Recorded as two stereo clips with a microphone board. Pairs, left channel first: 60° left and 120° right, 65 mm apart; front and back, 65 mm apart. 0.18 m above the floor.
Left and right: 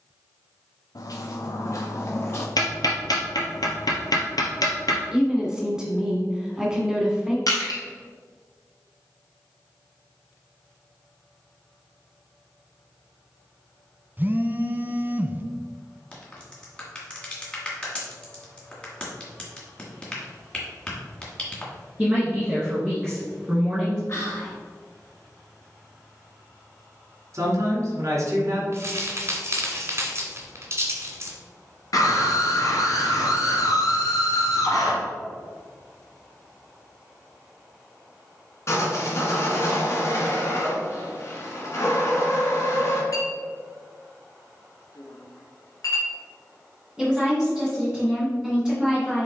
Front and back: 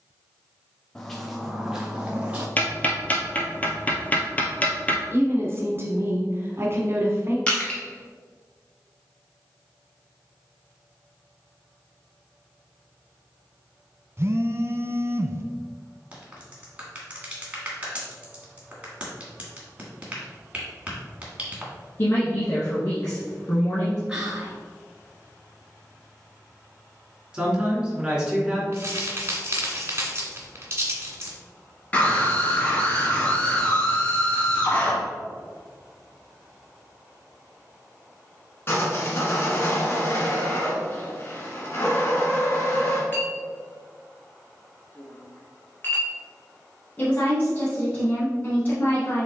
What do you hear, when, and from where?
0.9 s footsteps: 80° left, 1.0 m; by 2.5 s 110° left, 1.5 m
2.6 s ticking: 65° left, 1.2 m
5.1 s a woman speaking: 165° left, 1.6 m
7.5 s crushing: 70° left, 2.5 m
14.2 s a phone buzzing: 165° right, 0.5 m
16.1 s a crack: 120° left, 2.0 m
22.0 s a woman speaking: 55° right, 1.8 m
24.1 s whispering: 100° left, 2.5 m
27.3 s a man speaking: 105° right, 2.5 m
28.7 s keys jangling: 145° right, 1.6 m
31.9 s a scream: 65° left, 2.5 m
38.7 s sawing: 40° left, 2.0 m
43.1 s a clink: 50° left, 1.8 m
47.0 s a woman speaking: 50° right, 2 m